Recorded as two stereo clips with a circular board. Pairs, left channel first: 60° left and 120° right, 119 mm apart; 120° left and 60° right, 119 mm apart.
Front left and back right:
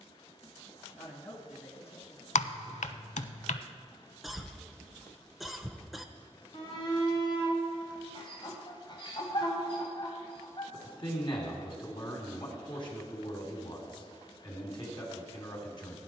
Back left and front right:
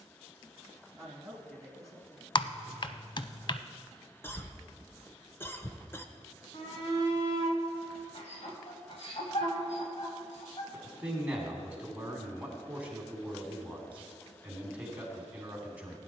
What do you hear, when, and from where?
0.9 s a man speaking: 30° left, 2.5 m
2.4 s typing on a keyboard: 70° left, 0.6 m
4.2 s a cough: 150° left, 0.8 m
6.5 s a shout: 95° left, 1.9 m
10.7 s a man speaking: 15° left, 3 m